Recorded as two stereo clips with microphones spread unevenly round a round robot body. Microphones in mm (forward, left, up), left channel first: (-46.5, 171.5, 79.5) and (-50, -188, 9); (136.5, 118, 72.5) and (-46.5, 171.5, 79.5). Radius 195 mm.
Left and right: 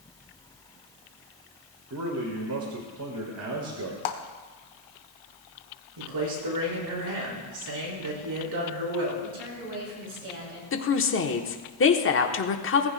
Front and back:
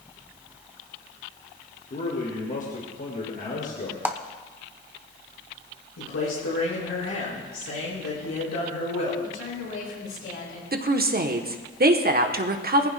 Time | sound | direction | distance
1.9 | a man speaking | 60° right | 1.8 m
4.0 | a clap | 80° left | 1.4 m
6.0 | a man speaking | 50° right | 5 m
9.2 | a woman speaking | 35° right | 6 m
10.7 | a woman speaking | 145° left | 1.3 m